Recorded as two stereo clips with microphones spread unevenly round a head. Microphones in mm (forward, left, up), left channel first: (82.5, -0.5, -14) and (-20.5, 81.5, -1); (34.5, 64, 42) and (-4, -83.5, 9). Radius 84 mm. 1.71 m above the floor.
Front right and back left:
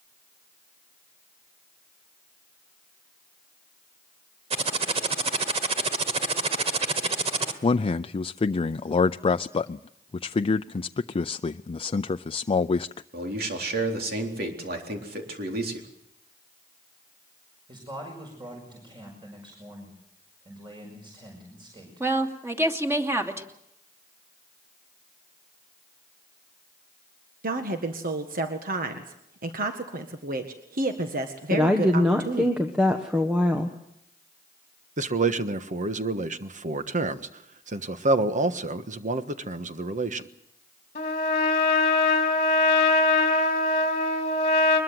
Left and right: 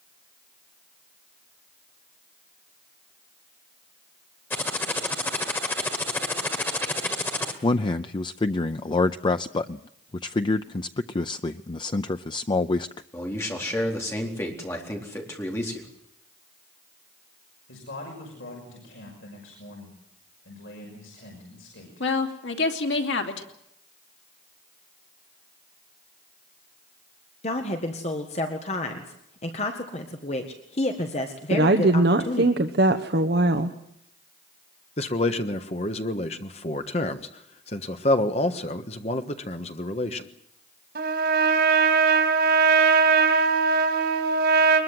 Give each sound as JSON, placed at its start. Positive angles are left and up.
{"t": 4.5, "sound": "typing on a keyboard", "azimuth_deg": 140, "distance_m": 2.0}
{"t": 7.6, "sound": "a man speaking", "azimuth_deg": 15, "distance_m": 0.5}
{"t": 13.1, "sound": "a man speaking", "azimuth_deg": 150, "distance_m": 4.0}
{"t": 17.7, "sound": "a man speaking", "azimuth_deg": 90, "distance_m": 6.0}
{"t": 22.0, "sound": "a woman speaking", "azimuth_deg": 70, "distance_m": 3.0}
{"t": 27.4, "sound": "a woman speaking", "azimuth_deg": 130, "distance_m": 1.8}
{"t": 31.5, "sound": "a woman speaking", "azimuth_deg": -135, "distance_m": 1.1}
{"t": 35.0, "sound": "a man speaking", "azimuth_deg": 125, "distance_m": 1.3}
{"t": 41.0, "sound": "a trumpet", "azimuth_deg": -90, "distance_m": 3.5}